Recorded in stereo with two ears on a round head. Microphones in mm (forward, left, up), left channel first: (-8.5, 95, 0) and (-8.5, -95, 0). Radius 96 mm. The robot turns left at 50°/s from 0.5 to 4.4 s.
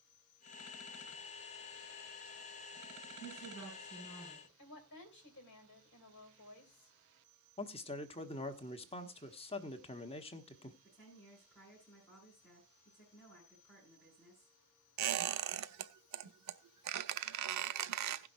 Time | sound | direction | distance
3.2 | a woman speaking | 75° left | 7.5 m
4.6 | a woman speaking | 50° left (ahead or behind) | 3.5 m
7.6 | a man speaking | 25° left (ahead or behind) | 1.1 m
10.8 | a woman speaking | 10° left (ahead or behind) | 8.5 m
15.0 | a squeak | 90° right | 0.7 m